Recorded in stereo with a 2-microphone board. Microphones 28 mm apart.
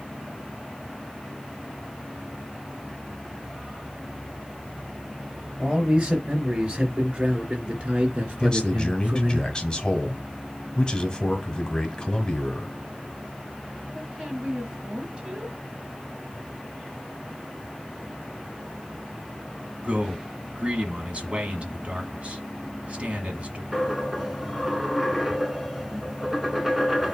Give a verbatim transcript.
All recent memories had been drowned in the tide that flooded. It's the journey to Jackson's Hole, which is a fork of the Great Columbia River. What can we afford to? Go, greet him on his way into the darkness. Stand at his door.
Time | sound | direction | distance
5.6 | a man speaking | 45° right (ahead or behind) | 4 m
8.4 | a man speaking | 30° left (ahead or behind) | 1.3 m
13.9 | a woman speaking | 35° right (ahead or behind) | 1.4 m
19.8 | a man speaking | 45° right (ahead or behind) | 1.5 m
23.7 | a dropped coin | 5° right (ahead or behind) | 1.1 m